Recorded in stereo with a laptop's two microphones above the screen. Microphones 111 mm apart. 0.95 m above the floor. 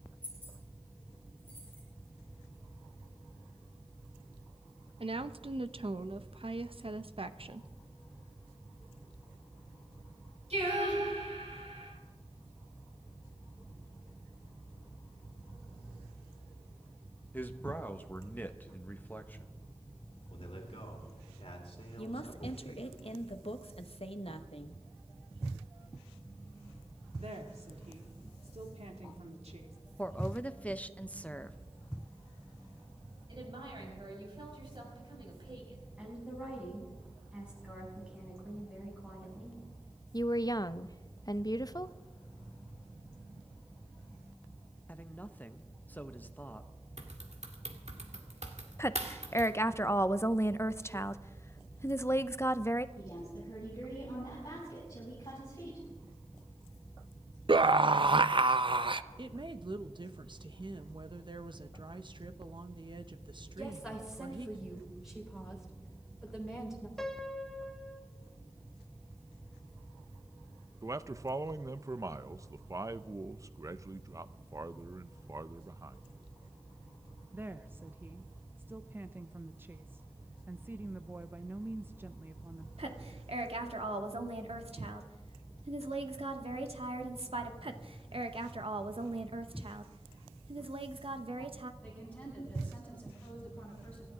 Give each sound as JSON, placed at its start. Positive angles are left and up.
{"t": 0.2, "sound": "keys jangling", "side_deg": 10, "distance_m": 7.0}
{"t": 5.0, "sound": "a woman speaking", "side_deg": -55, "distance_m": 0.7}
{"t": 10.5, "sound": "singing", "side_deg": -75, "distance_m": 6.5}
{"t": 17.3, "sound": "a man speaking", "side_deg": 15, "distance_m": 1.2}
{"t": 20.3, "sound": "a man speaking", "side_deg": 60, "distance_m": 3.0}
{"t": 22.0, "sound": "a woman speaking", "side_deg": 60, "distance_m": 1.1}
{"t": 27.2, "sound": "a woman speaking", "side_deg": -70, "distance_m": 2.5}
{"t": 30.0, "sound": "a woman speaking", "side_deg": 15, "distance_m": 0.8}
{"t": 33.3, "sound": "a woman speaking", "side_deg": -50, "distance_m": 5.5}
{"t": 36.0, "sound": "a woman speaking", "side_deg": -10, "distance_m": 6.0}
{"t": 40.1, "sound": "a woman speaking", "side_deg": 35, "distance_m": 0.6}
{"t": 44.9, "sound": "a man speaking", "side_deg": 15, "distance_m": 0.7}
{"t": 47.0, "sound": "typing on a keyboard", "side_deg": -80, "distance_m": 2.0}
{"t": 48.8, "sound": "a woman speaking", "side_deg": 25, "distance_m": 0.6}
{"t": 53.0, "sound": "a woman speaking", "side_deg": 30, "distance_m": 5.5}
{"t": 57.5, "sound": "a scream", "side_deg": -50, "distance_m": 0.6}
{"t": 59.2, "sound": "a woman speaking", "side_deg": -45, "distance_m": 0.8}
{"t": 63.6, "sound": "a woman speaking", "side_deg": 0, "distance_m": 4.0}
{"t": 67.0, "sound": "a piano", "side_deg": 5, "distance_m": 1.1}
{"t": 70.8, "sound": "a man speaking", "side_deg": -30, "distance_m": 0.6}
{"t": 77.3, "sound": "a woman speaking", "side_deg": -20, "distance_m": 0.5}
{"t": 82.8, "sound": "a woman speaking", "side_deg": -65, "distance_m": 2.0}
{"t": 87.6, "sound": "a woman speaking", "side_deg": -55, "distance_m": 0.9}
{"t": 91.8, "sound": "a woman speaking", "side_deg": 10, "distance_m": 8.0}